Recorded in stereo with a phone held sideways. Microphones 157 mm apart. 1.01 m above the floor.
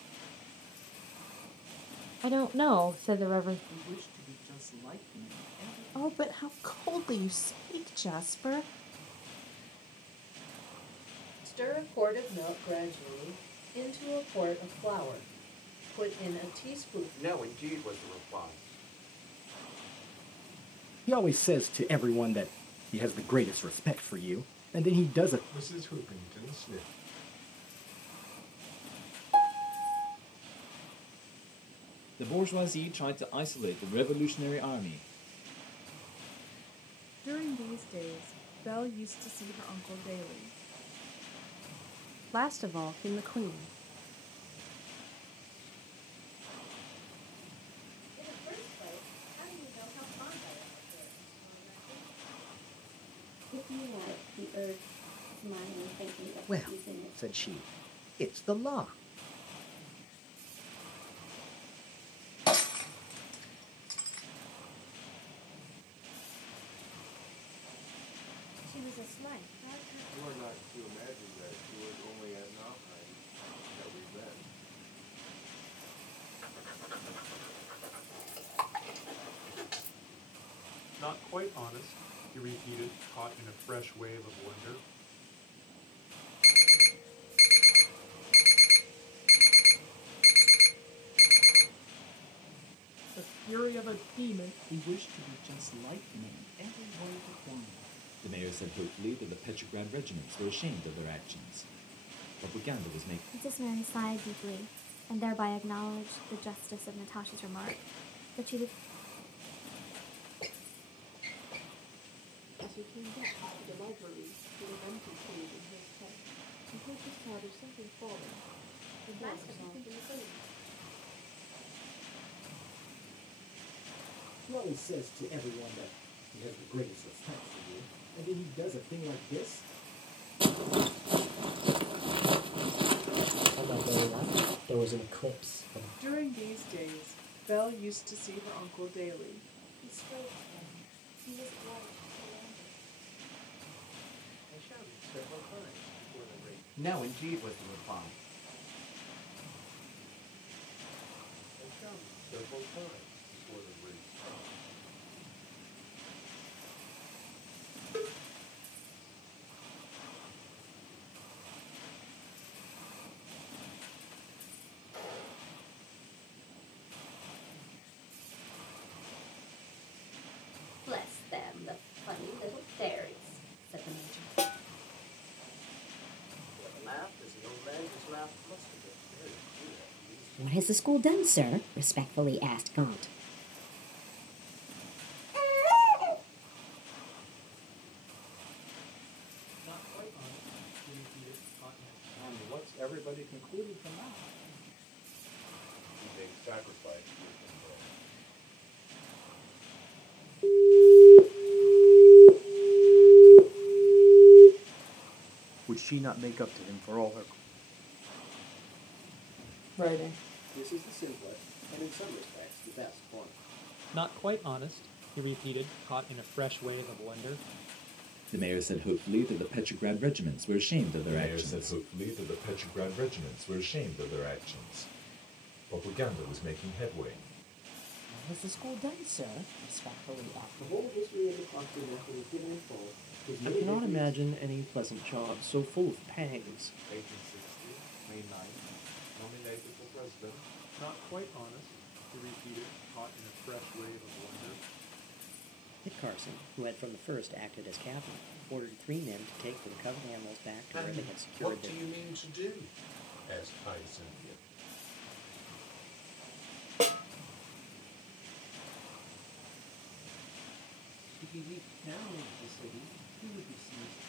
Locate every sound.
2.2 s a woman speaking: 35° right (ahead or behind), 0.6 m
3.7 s a woman speaking: 15° right (ahead or behind), 1.5 m
6.0 s a woman speaking: 25° left (ahead or behind), 0.6 m
11.4 s a woman speaking: 75° left (ahead or behind), 2.5 m
17.1 s a woman speaking: 10° left (ahead or behind), 4 m
21.1 s a man speaking: 10° left (ahead or behind), 0.6 m
25.5 s a man speaking: 5° left (ahead or behind), 3.5 m
29.3 s a piano: 40° right (ahead or behind), 0.6 m
32.2 s a man speaking: 65° left (ahead or behind), 0.8 m
37.2 s a woman speaking: 15° left (ahead or behind), 0.7 m
42.3 s a woman speaking: 20° right (ahead or behind), 0.5 m
48.2 s a woman speaking: 60° left (ahead or behind), 3.5 m
53.5 s a woman speaking: 50° right (ahead or behind), 1.6 m
56.5 s a man speaking: 5° left (ahead or behind), 0.6 m
62.5 s breaking glass: 30° left (ahead or behind), 1.4 m
68.7 s a woman speaking: 60° left (ahead or behind), 1.3 m
70.1 s a man speaking: 15° right (ahead or behind), 2 m
76.4 s breathing: 5° right (ahead or behind), 3 m
81.0 s a man speaking: 25° left (ahead or behind), 1.8 m
86.4 s an alarm: 15° right (ahead or behind), 3 m
93.2 s a woman speaking: 30° left (ahead or behind), 1.2 m
94.7 s a woman speaking: 55° right (ahead or behind), 1.1 m
98.2 s a man speaking: 60° right (ahead or behind), 1.0 m
103.3 s a woman speaking: 10° left (ahead or behind), 0.9 m
107.7 s a squeak: 30° left (ahead or behind), 3.5 m
112.6 s a woman speaking: 30° right (ahead or behind), 1.7 m
119.2 s a woman speaking: 80° left, 2.5 m
124.5 s a man speaking: 45° left (ahead or behind), 2.5 m
130.4 s a rattle: 35° right (ahead or behind), 0.6 m
133.6 s a man speaking: 35° right (ahead or behind), 1.0 m
136.0 s a woman speaking: 70° left (ahead or behind), 2 m
139.8 s a woman speaking: 40° right (ahead or behind), 2.5 m
144.5 s a man speaking: centre (ahead or behind), 3 m
146.8 s a woman speaking: 35° left (ahead or behind), 3.5 m
151.6 s a man speaking: 20° left (ahead or behind), 3 m
157.9 s a cowbell: 15° right (ahead or behind), 2.5 m
164.9 s a gunshot: 25° left (ahead or behind), 3 m
170.9 s a woman speaking: 25° left (ahead or behind), 3 m
174.4 s a snare drum: 50° left (ahead or behind), 0.6 m
176.6 s a man speaking: 10° left (ahead or behind), 4 m
180.4 s a woman speaking: 65° right (ahead or behind), 0.6 m
185.3 s a baby crying: 40° left (ahead or behind), 2.5 m
189.6 s a man speaking: 45° left (ahead or behind), 2.5 m
192.1 s a man speaking: 15° left (ahead or behind), 3 m
196.0 s a man speaking: 65° left (ahead or behind), 2.5 m
200.4 s an alarm: centre (ahead or behind), 0.7 m
205.7 s a man speaking: 20° right (ahead or behind), 0.6 m
207.4 s writing: 25° left (ahead or behind), 0.9 m
210.5 s a man speaking: 55° left (ahead or behind), 1.8 m
213.9 s a man speaking: 35° right (ahead or behind), 0.6 m
218.3 s a man speaking: 70° right (ahead or behind), 0.7 m
221.1 s a man speaking: 25° left (ahead or behind), 3.5 m
228.1 s a woman speaking: 30° right (ahead or behind), 0.8 m
230.6 s a man speaking: 60° left (ahead or behind), 2.5 m
233.4 s a woman speaking: 65° right (ahead or behind), 0.6 m
236.9 s a man speaking: 50° left (ahead or behind), 3.5 m
240.8 s a man speaking: 30° left (ahead or behind), 1.0 m
245.8 s a man speaking: 60° right (ahead or behind), 0.5 m
250.7 s a man speaking: 40° left (ahead or behind), 3.5 m
256.8 s a snare drum: 55° right (ahead or behind), 0.9 m
261.2 s a woman speaking: 5° left (ahead or behind), 4.5 m